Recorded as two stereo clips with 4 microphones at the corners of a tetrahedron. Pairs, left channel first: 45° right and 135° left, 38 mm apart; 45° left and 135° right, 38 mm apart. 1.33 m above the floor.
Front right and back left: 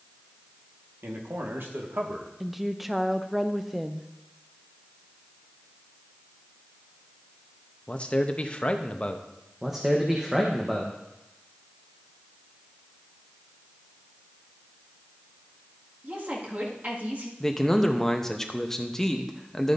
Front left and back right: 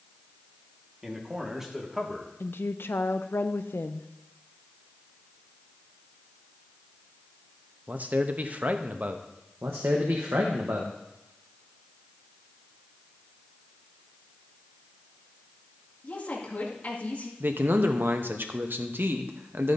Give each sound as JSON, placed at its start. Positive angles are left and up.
{"t": 1.0, "sound": "a man speaking", "azimuth_deg": 150, "distance_m": 1.6}
{"t": 2.4, "sound": "a woman speaking", "azimuth_deg": 50, "distance_m": 0.6}
{"t": 7.9, "sound": "a man speaking", "azimuth_deg": -100, "distance_m": 0.8}
{"t": 9.6, "sound": "a man speaking", "azimuth_deg": -145, "distance_m": 1.1}
{"t": 16.0, "sound": "a woman speaking", "azimuth_deg": 90, "distance_m": 2.0}
{"t": 17.4, "sound": "a man speaking", "azimuth_deg": -125, "distance_m": 0.9}